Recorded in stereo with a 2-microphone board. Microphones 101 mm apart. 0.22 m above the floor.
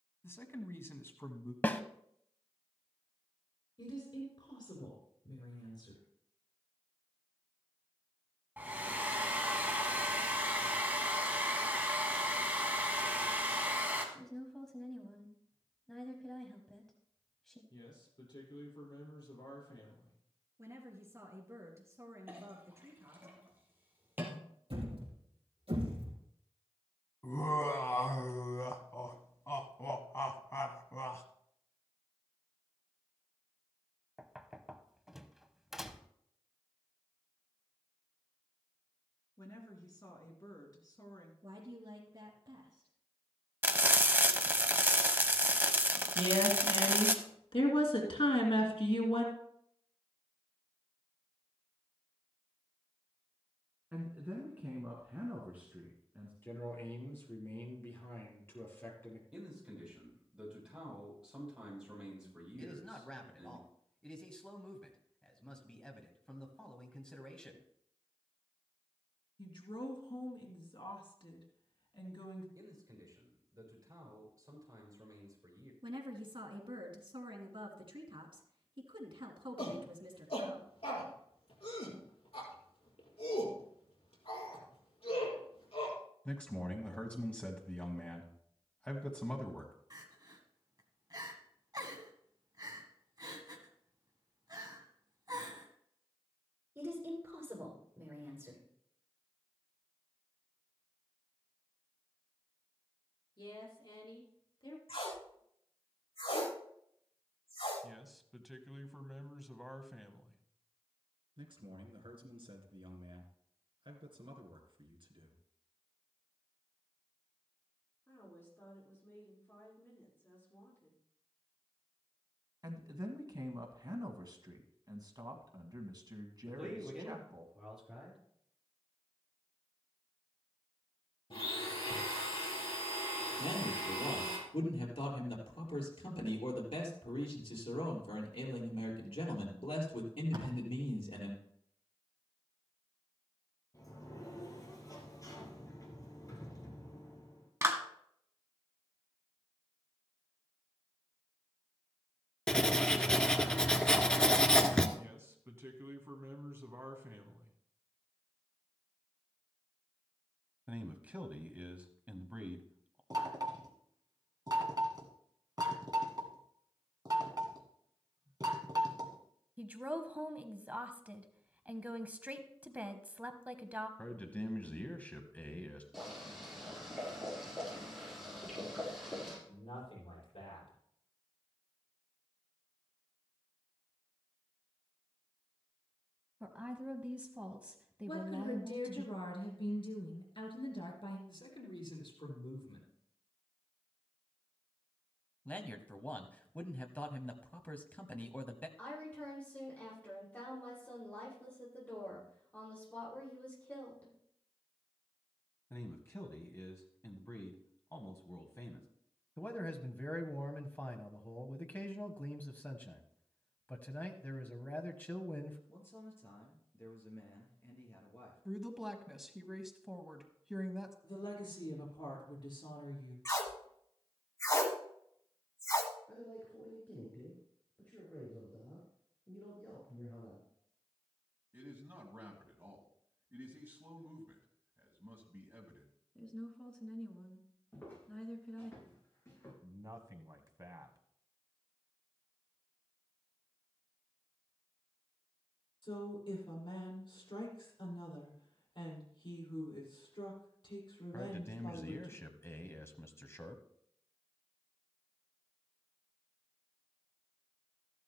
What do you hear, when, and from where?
0.2 s a man speaking: 25° left (ahead or behind), 1.2 m
1.6 s a snare drum: 20° left (ahead or behind), 0.7 m
3.8 s a woman speaking: 60° left (ahead or behind), 3.5 m
8.6 s a hair dryer: 20° right (ahead or behind), 2.0 m
14.2 s a woman speaking: 5° left (ahead or behind), 1.3 m
17.7 s a man speaking: 45° left (ahead or behind), 6 m
20.6 s a woman speaking: 30° right (ahead or behind), 3.5 m
22.3 s a clink: 20° right (ahead or behind), 3 m
24.7 s a thud: 70° right (ahead or behind), 3.5 m
27.2 s laughter: 30° left (ahead or behind), 1.4 m
34.2 s knocking: 5° right (ahead or behind), 0.7 m
39.4 s a woman speaking: 35° left (ahead or behind), 3 m
41.4 s a woman speaking: 45° right (ahead or behind), 3 m
43.6 s frying: 20° right (ahead or behind), 0.8 m
46.1 s a woman speaking: 65° left (ahead or behind), 3 m
53.9 s a man speaking: 20° right (ahead or behind), 2.5 m
56.4 s a man speaking: 25° left (ahead or behind), 4.5 m
59.3 s a man speaking: 10° right (ahead or behind), 8.5 m
62.6 s a man speaking: 10° left (ahead or behind), 1.5 m
69.4 s a woman speaking: 60° left (ahead or behind), 2.5 m
72.5 s a man speaking: 40° right (ahead or behind), 5.5 m
75.8 s a woman speaking: 60° right (ahead or behind), 2.5 m
79.6 s a shout: 70° left (ahead or behind), 5.5 m
86.2 s a man speaking: 15° left (ahead or behind), 1.2 m
89.9 s crying: 40° right (ahead or behind), 1.5 m
96.8 s a woman speaking: 20° right (ahead or behind), 8 m
103.4 s a woman speaking: 50° left (ahead or behind), 5 m
104.9 s tape being pulled: 80° left, 5.5 m
107.8 s a man speaking: centre (ahead or behind), 1.0 m
111.4 s a man speaking: 60° right (ahead or behind), 2.5 m
118.1 s a woman speaking: 25° left (ahead or behind), 6.5 m
122.6 s a man speaking: 45° right (ahead or behind), 1.8 m
126.5 s a man speaking: 5° right (ahead or behind), 5.5 m
131.3 s a blender: 60° left (ahead or behind), 4.5 m
133.4 s a man speaking: 70° left (ahead or behind), 3.5 m
140.3 s tape being pulled: 50° right (ahead or behind), 3 m
143.7 s a sliding door: 35° left (ahead or behind), 2.0 m
147.6 s a clap: 30° right (ahead or behind), 1.4 m
152.5 s writing: 10° left (ahead or behind), 1.1 m
155.0 s a man speaking: 25° right (ahead or behind), 2.0 m
160.7 s a man speaking: 15° right (ahead or behind), 1.0 m
163.1 s knocking: 40° right (ahead or behind), 1.7 m
169.6 s a woman speaking: 15° right (ahead or behind), 1.0 m
174.0 s a man speaking: 15° left (ahead or behind), 1.1 m
175.9 s boiling: centre (ahead or behind), 6 m
179.5 s a man speaking: 70° left (ahead or behind), 8 m
186.4 s a woman speaking: 15° right (ahead or behind), 1.1 m
188.1 s a woman speaking: 60° left (ahead or behind), 3 m
191.3 s a man speaking: 65° left (ahead or behind), 3.5 m
195.4 s a man speaking: 15° left (ahead or behind), 1.0 m
198.8 s a woman speaking: 15° left (ahead or behind), 8 m
205.7 s a man speaking: 30° left (ahead or behind), 1.1 m
209.4 s a man speaking: 20° left (ahead or behind), 1.0 m
215.7 s a man speaking: 25° left (ahead or behind), 4 m
218.4 s a woman speaking: centre (ahead or behind), 1.2 m
221.0 s a woman speaking: 50° left (ahead or behind), 4 m
223.2 s tape being pulled: 35° left (ahead or behind), 1.5 m
226.1 s a man speaking: 15° left (ahead or behind), 4.5 m
231.5 s a man speaking: 25° right (ahead or behind), 1.5 m
236.2 s a woman speaking: 10° left (ahead or behind), 2.5 m
237.7 s footsteps: 20° left (ahead or behind), 7.5 m; by 239.5 s 30° left (ahead or behind), 8.5 m
239.6 s a man speaking: 35° right (ahead or behind), 1.3 m
245.8 s a woman speaking: 55° left (ahead or behind), 6.5 m
251.1 s a man speaking: 25° left (ahead or behind), 1.0 m